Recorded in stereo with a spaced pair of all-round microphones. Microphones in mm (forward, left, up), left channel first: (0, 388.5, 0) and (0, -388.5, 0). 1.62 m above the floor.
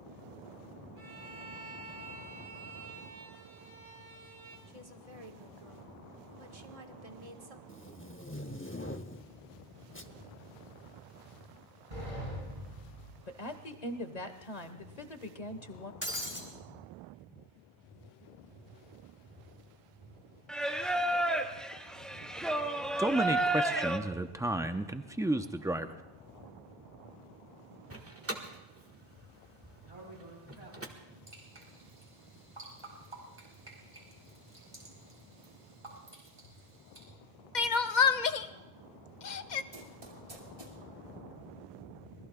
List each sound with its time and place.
0.9 s a violin: 55° left (ahead or behind), 3.5 m
4.7 s a woman speaking: 50° right (ahead or behind), 1.5 m
7.7 s tape being pulled: 20° left (ahead or behind), 0.6 m
11.9 s a sliding door: 55° right (ahead or behind), 9.5 m
13.3 s a woman speaking: 55° left (ahead or behind), 1.3 m
16.0 s breaking glass: 20° right (ahead or behind), 4.5 m
20.5 s singing: centre (ahead or behind), 1.0 m
23.0 s a man speaking: 5° right (ahead or behind), 0.5 m
27.9 s a door slam: 15° right (ahead or behind), 1.6 m
29.9 s a man speaking: 60° right (ahead or behind), 8 m
31.3 s dripping: 40° right (ahead or behind), 5 m
37.5 s crying: 70° left (ahead or behind), 0.7 m
39.7 s running footsteps: 45° right (ahead or behind), 2.5 m; by 40.8 s 50° right (ahead or behind), 2.5 m